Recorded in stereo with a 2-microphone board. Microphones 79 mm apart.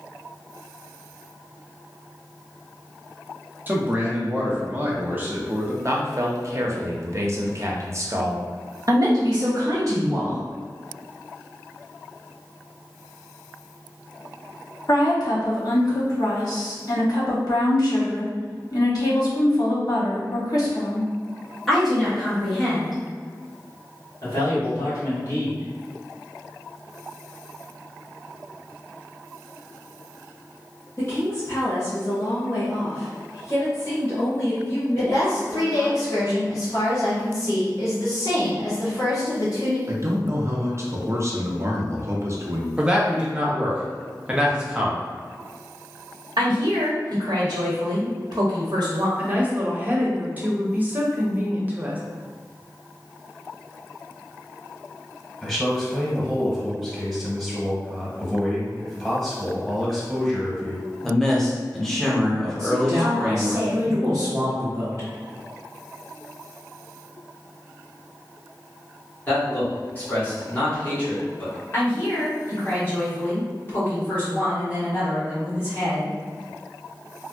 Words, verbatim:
Some branded water for my horse at Port. The thought felt carefully at the base of the captain's skull. I meant to be so kind to you all. Fry a cup of uncooked rice and a cup of brown sugar in a tablespoonful of butter or Crisco. I do not comprehend. A valuable document indeed. The king's palace was a long way off, yet it seemed only a few minutes. The best three-day excursion, as far as I can see, is the same as the first of the two. I don't know how much the horse and the barn will help us to win. For that we did not work, and that has come. I'm here, he cried joyfully, poking first one. A nice little headache or two would be so convenient to us. I shall explain the whole of Hope's case to Mister Wolcott, avoiding, if possible, all exposure of you. A mist and shimmer of early spring. You will swamp the boat. That look expressed not hatred, but... I'm here, he cried joyfully, poking first one and then another of them with his head.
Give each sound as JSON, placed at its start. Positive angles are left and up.
{"t": 3.7, "sound": "a man speaking", "side_deg": -25, "distance_m": 0.7}
{"t": 5.8, "sound": "a man speaking", "side_deg": -40, "distance_m": 0.6}
{"t": 8.9, "sound": "a woman speaking", "side_deg": -50, "distance_m": 0.8}
{"t": 14.9, "sound": "a woman speaking", "side_deg": 60, "distance_m": 1.1}
{"t": 21.7, "sound": "a woman speaking", "side_deg": 0, "distance_m": 1.5}
{"t": 24.2, "sound": "a man speaking", "side_deg": 40, "distance_m": 2.0}
{"t": 31.0, "sound": "a woman speaking", "side_deg": 35, "distance_m": 1.2}
{"t": 35.0, "sound": "a woman speaking", "side_deg": 50, "distance_m": 1.5}
{"t": 39.9, "sound": "a man speaking", "side_deg": -40, "distance_m": 0.6}
{"t": 42.8, "sound": "a man speaking", "side_deg": -10, "distance_m": 0.7}
{"t": 46.4, "sound": "a woman speaking", "side_deg": -65, "distance_m": 1.1}
{"t": 49.2, "sound": "a woman speaking", "side_deg": -25, "distance_m": 0.7}
{"t": 55.4, "sound": "a man speaking", "side_deg": 0, "distance_m": 1.0}
{"t": 61.0, "sound": "a man speaking", "side_deg": 5, "distance_m": 0.7}
{"t": 62.6, "sound": "a woman speaking", "side_deg": -40, "distance_m": 1.0}
{"t": 69.3, "sound": "a man speaking", "side_deg": 25, "distance_m": 1.7}
{"t": 71.7, "sound": "a woman speaking", "side_deg": 30, "distance_m": 1.9}